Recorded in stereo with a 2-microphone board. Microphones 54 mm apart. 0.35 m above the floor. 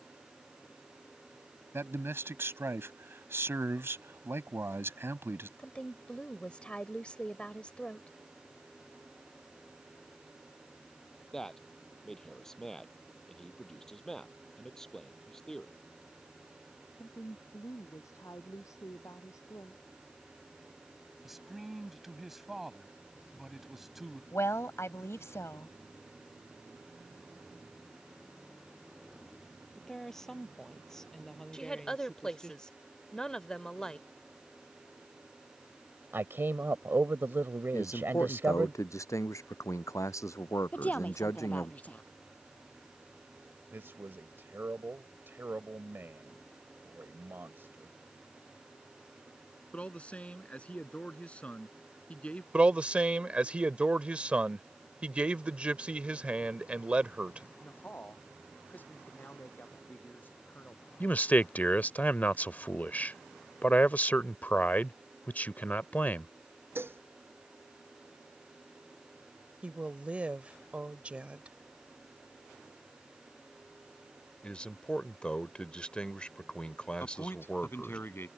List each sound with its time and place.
1.7 s a man speaking: 45° right (ahead or behind)
5.6 s a woman speaking: 20° left (ahead or behind)
11.3 s a man speaking: 10° left (ahead or behind)
17.0 s a woman speaking: 70° left (ahead or behind)
21.2 s a man speaking: 5° right (ahead or behind)
24.3 s a woman speaking: 55° left (ahead or behind)
29.8 s a woman speaking: 5° left (ahead or behind)
31.5 s a woman speaking: 15° left (ahead or behind)
36.1 s a man speaking: 45° right (ahead or behind)
37.7 s a man speaking: 70° left (ahead or behind)
40.7 s a woman speaking: 30° left (ahead or behind)
43.7 s a man speaking: 45° right (ahead or behind)
49.7 s a man speaking: 20° left (ahead or behind)
52.5 s a man speaking: 20° right (ahead or behind)
57.6 s a man speaking: 35° left (ahead or behind)
61.0 s a man speaking: 30° left (ahead or behind)
66.8 s dishes clattering: 45° right (ahead or behind)
69.6 s a woman speaking: 25° right (ahead or behind)
74.4 s a man speaking: 20° left (ahead or behind)
77.0 s a man speaking: 45° left (ahead or behind)